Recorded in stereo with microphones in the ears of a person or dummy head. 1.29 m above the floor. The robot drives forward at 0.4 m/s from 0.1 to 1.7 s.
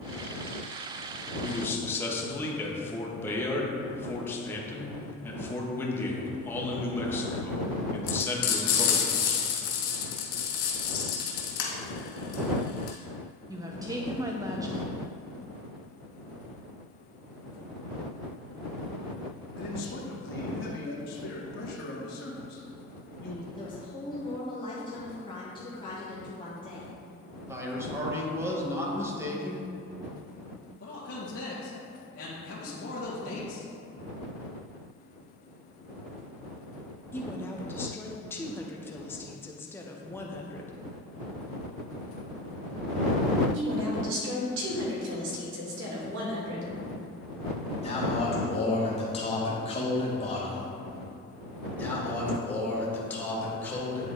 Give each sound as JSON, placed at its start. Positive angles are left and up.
{"t": 1.4, "sound": "a man speaking", "side_deg": 15, "distance_m": 1.3}
{"t": 8.1, "sound": "frying", "side_deg": 60, "distance_m": 2.0}
{"t": 13.5, "sound": "a woman speaking", "side_deg": -25, "distance_m": 0.7}
{"t": 19.6, "sound": "a man speaking", "side_deg": 65, "distance_m": 1.0}
{"t": 23.6, "sound": "a woman speaking", "side_deg": 20, "distance_m": 1.0}
{"t": 27.5, "sound": "a man speaking", "side_deg": -10, "distance_m": 1.2}
{"t": 30.8, "sound": "a man speaking", "side_deg": 80, "distance_m": 1.3}
{"t": 37.1, "sound": "a woman speaking", "side_deg": 10, "distance_m": 0.6}
{"t": 43.5, "sound": "a woman speaking", "side_deg": -70, "distance_m": 2.5}
{"t": 47.8, "sound": "a man speaking", "side_deg": 30, "distance_m": 1.3}
{"t": 51.8, "sound": "a man speaking", "side_deg": 10, "distance_m": 2.0}